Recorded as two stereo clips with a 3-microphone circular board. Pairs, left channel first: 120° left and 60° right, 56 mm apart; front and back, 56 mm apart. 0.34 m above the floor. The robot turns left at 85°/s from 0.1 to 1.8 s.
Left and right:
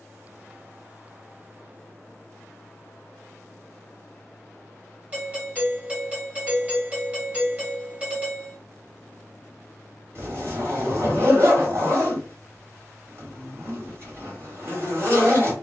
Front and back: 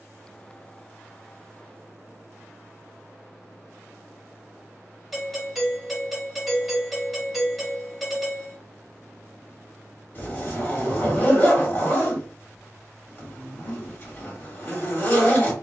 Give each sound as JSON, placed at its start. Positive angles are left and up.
{"t": 5.1, "sound": "a doorbell", "azimuth_deg": -95, "distance_m": 1.4}
{"t": 10.2, "sound": "a zipper", "azimuth_deg": -40, "distance_m": 1.7}